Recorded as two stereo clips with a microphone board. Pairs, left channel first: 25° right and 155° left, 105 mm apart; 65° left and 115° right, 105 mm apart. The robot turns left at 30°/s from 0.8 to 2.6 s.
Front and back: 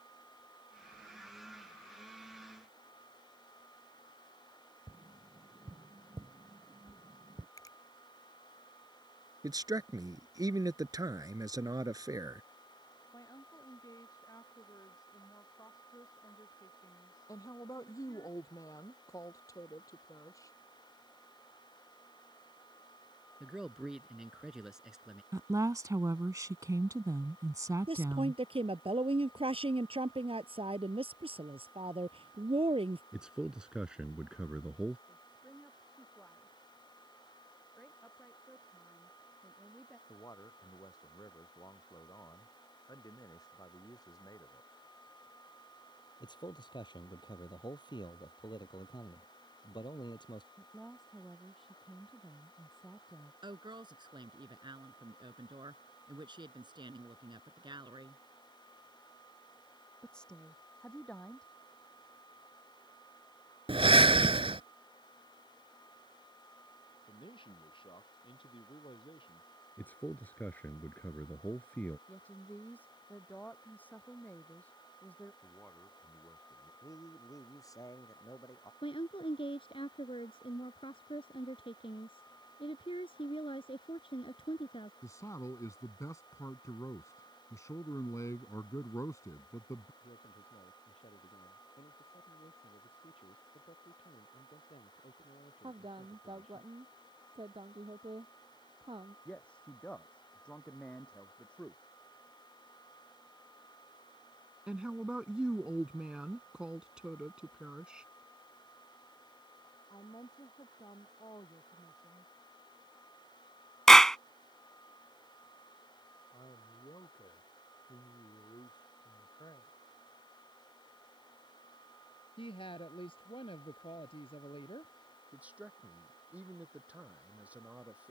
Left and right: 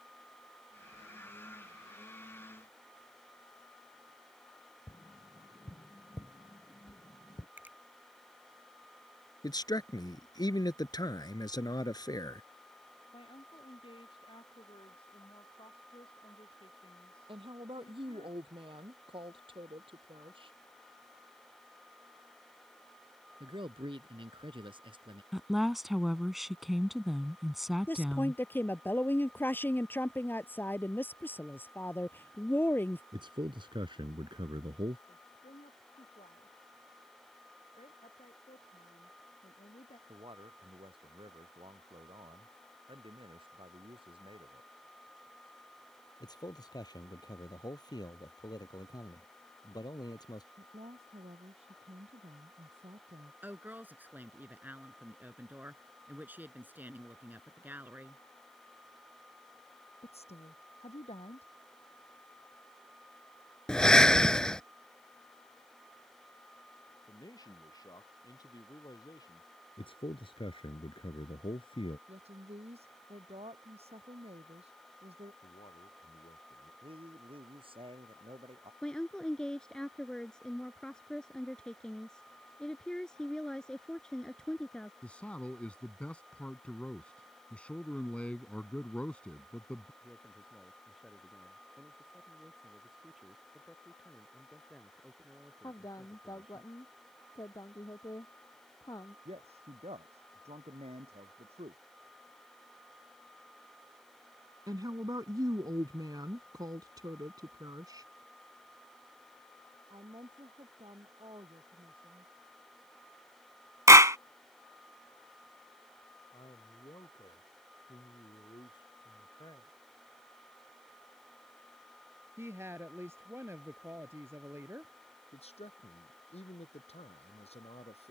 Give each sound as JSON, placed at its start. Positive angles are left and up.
{"t": 4.9, "sound": "tapping", "azimuth_deg": 115}
{"t": 7.6, "sound": "a finger snap", "azimuth_deg": -45}
{"t": 9.4, "sound": "a man speaking", "azimuth_deg": 110}
{"t": 13.1, "sound": "a woman speaking", "azimuth_deg": 35}
{"t": 17.3, "sound": "a woman speaking", "azimuth_deg": -80}
{"t": 23.4, "sound": "a man speaking", "azimuth_deg": -120}
{"t": 25.3, "sound": "a woman speaking", "azimuth_deg": 160}
{"t": 27.9, "sound": "a woman speaking", "azimuth_deg": 140}
{"t": 33.1, "sound": "a man speaking", "azimuth_deg": -120}
{"t": 35.1, "sound": "a woman speaking", "azimuth_deg": 65}
{"t": 40.1, "sound": "a man speaking", "azimuth_deg": -75}
{"t": 46.2, "sound": "a man speaking", "azimuth_deg": 20}
{"t": 50.6, "sound": "a woman speaking", "azimuth_deg": -115}
{"t": 53.4, "sound": "a woman speaking", "azimuth_deg": 180}
{"t": 60.0, "sound": "a woman speaking", "azimuth_deg": 60}
{"t": 63.7, "sound": "breathing", "azimuth_deg": 150}
{"t": 67.1, "sound": "a man speaking", "azimuth_deg": 15}
{"t": 69.8, "sound": "a man speaking", "azimuth_deg": 50}
{"t": 72.1, "sound": "a woman speaking", "azimuth_deg": -95}
{"t": 75.4, "sound": "a man speaking", "azimuth_deg": 55}
{"t": 76.8, "sound": "a man speaking", "azimuth_deg": -80}
{"t": 78.8, "sound": "a woman speaking", "azimuth_deg": -15}
{"t": 85.0, "sound": "a man speaking", "azimuth_deg": 0}
{"t": 90.0, "sound": "a man speaking", "azimuth_deg": -25}
{"t": 95.6, "sound": "a woman speaking", "azimuth_deg": 125}
{"t": 99.2, "sound": "a man speaking", "azimuth_deg": -100}
{"t": 104.7, "sound": "a woman speaking", "azimuth_deg": -125}
{"t": 109.9, "sound": "a woman speaking", "azimuth_deg": -70}
{"t": 113.9, "sound": "a clap", "azimuth_deg": -105}
{"t": 116.3, "sound": "a man speaking", "azimuth_deg": 25}
{"t": 122.4, "sound": "a woman speaking", "azimuth_deg": -45}
{"t": 125.3, "sound": "a man speaking", "azimuth_deg": 80}